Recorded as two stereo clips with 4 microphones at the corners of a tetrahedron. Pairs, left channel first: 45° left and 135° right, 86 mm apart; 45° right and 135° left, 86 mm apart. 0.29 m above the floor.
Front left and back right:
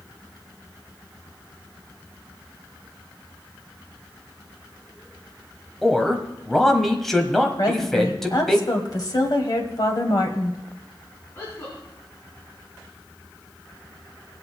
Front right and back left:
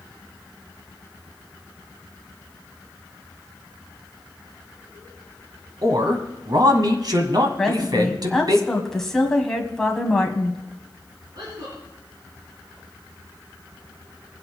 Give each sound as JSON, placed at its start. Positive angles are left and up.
{"t": 5.8, "sound": "a man speaking", "azimuth_deg": 130, "distance_m": 1.5}
{"t": 7.6, "sound": "a woman speaking", "azimuth_deg": 40, "distance_m": 1.8}
{"t": 11.3, "sound": "a woman speaking", "azimuth_deg": 100, "distance_m": 4.0}